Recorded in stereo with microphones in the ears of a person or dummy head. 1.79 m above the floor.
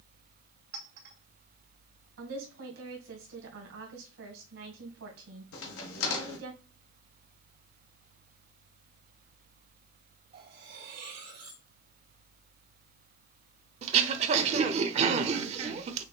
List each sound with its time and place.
0.7 s a clink: 60° right (ahead or behind), 2 m
2.2 s a woman speaking: 85° right, 2 m
5.5 s a crack: 80° left, 1.3 m
10.3 s cutlery clinking: 60° right (ahead or behind), 3 m
13.8 s throat clearing: 40° right (ahead or behind), 0.6 m